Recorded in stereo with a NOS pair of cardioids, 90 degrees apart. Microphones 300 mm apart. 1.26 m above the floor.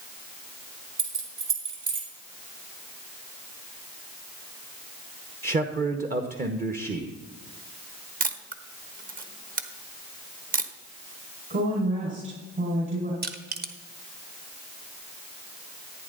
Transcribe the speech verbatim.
Shepherd of tender sheep. Go and rest while I do it.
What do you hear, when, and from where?
1.0 s keys jangling: 45° right, 3.5 m
5.4 s a man speaking: 30° right, 1.1 m
8.2 s a camera shutter: 30° right, 1.2 m
11.5 s a woman speaking: 45° right, 5.5 m
13.2 s crushing: 35° right, 1.4 m